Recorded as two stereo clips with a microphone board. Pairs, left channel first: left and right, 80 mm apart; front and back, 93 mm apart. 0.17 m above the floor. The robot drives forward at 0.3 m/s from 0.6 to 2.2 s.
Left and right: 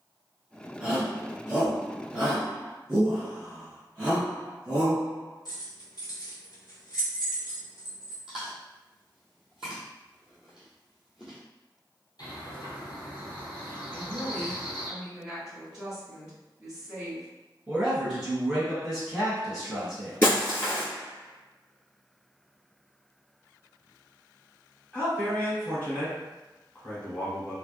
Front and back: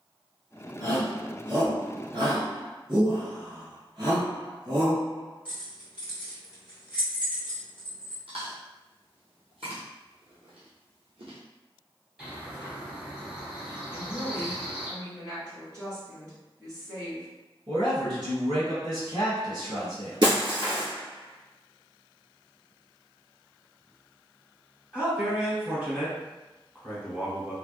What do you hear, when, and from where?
0.8 s a shout: 160° right, 1.4 m; by 5.0 s 165° right, 1.7 m
5.5 s keys jangling: 110° left, 1.6 m
8.3 s chewing: 175° right, 1.2 m
12.2 s a bird: 100° left, 1.0 m
13.9 s a woman speaking: 165° right, 1.8 m
17.7 s a man speaking: 175° right, 1.9 m
20.2 s breaking glass: 160° left, 1.6 m
24.9 s a man speaking: 120° left, 1.1 m